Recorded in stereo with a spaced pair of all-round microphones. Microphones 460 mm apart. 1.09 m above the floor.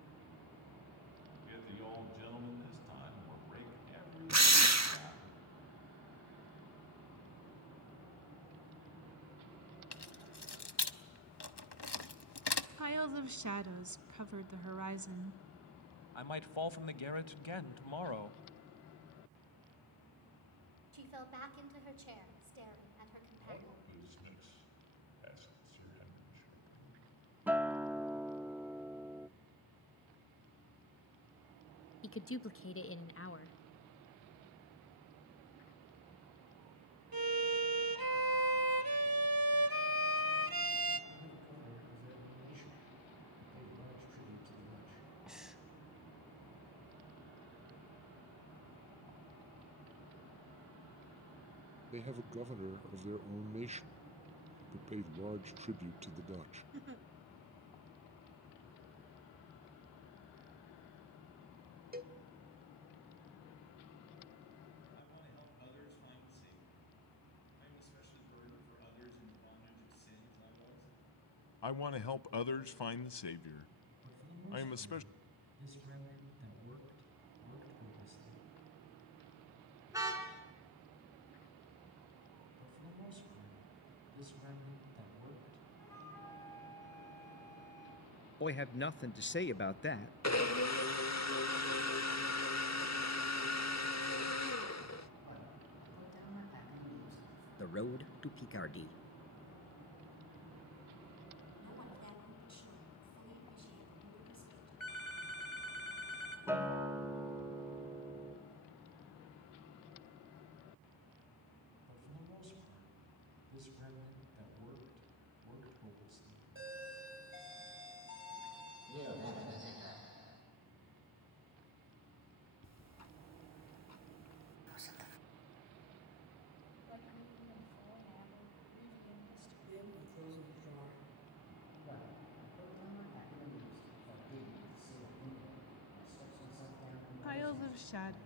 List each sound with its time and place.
1.2 s a man speaking: 70° right (ahead or behind), 6.5 m
4.3 s a drill: 35° right (ahead or behind), 1.3 m
9.9 s keys jangling: 55° left (ahead or behind), 1.1 m
12.8 s a woman speaking: 35° right (ahead or behind), 1.1 m
16.1 s a man speaking: 70° left (ahead or behind), 1.2 m
20.9 s a woman speaking: 85° right, 3 m
23.4 s a man speaking: 70° left (ahead or behind), 6 m
27.5 s a guitar: 5° right (ahead or behind), 0.7 m
32.0 s a woman speaking: 25° left (ahead or behind), 0.9 m
37.1 s a violin: 45° right (ahead or behind), 1.6 m
41.1 s a man speaking: 70° right (ahead or behind), 8.5 m
45.3 s breathing: centre (ahead or behind), 2.0 m
51.9 s a man speaking: 15° right (ahead or behind), 0.7 m
56.7 s a giggle: 25° right (ahead or behind), 1.0 m
61.9 s a cowbell: 20° right (ahead or behind), 1.3 m
65.0 s a man speaking: 20° left (ahead or behind), 8 m
71.6 s a man speaking: 60° left (ahead or behind), 0.6 m
74.0 s a man speaking: 25° right (ahead or behind), 9.5 m
79.9 s a car horn: 5° right (ahead or behind), 4.5 m
82.6 s a man speaking: 70° right (ahead or behind), 8.5 m
85.8 s a flute: 5° left (ahead or behind), 5 m
88.4 s a man speaking: 25° left (ahead or behind), 0.6 m
90.2 s a blender: 35° left (ahead or behind), 1.0 m
95.2 s a man speaking: 45° right (ahead or behind), 10 m
97.6 s a man speaking: 25° left (ahead or behind), 1.0 m
101.6 s a woman speaking: 35° right (ahead or behind), 7.5 m
104.8 s a phone ringing: 75° left (ahead or behind), 3 m
106.5 s a guitar: 5° right (ahead or behind), 3 m
111.9 s a man speaking: 65° right (ahead or behind), 7.5 m
116.5 s a doorbell: 25° right (ahead or behind), 7.5 m
122.6 s ticking: 35° left (ahead or behind), 1.3 m
124.7 s whispering: 60° right (ahead or behind), 0.6 m
126.9 s a woman speaking: 80° left, 6 m
129.7 s a drawer: 45° right (ahead or behind), 7.5 m
131.8 s a man speaking: 10° left (ahead or behind), 8.5 m
137.2 s a woman speaking: 55° left (ahead or behind), 0.6 m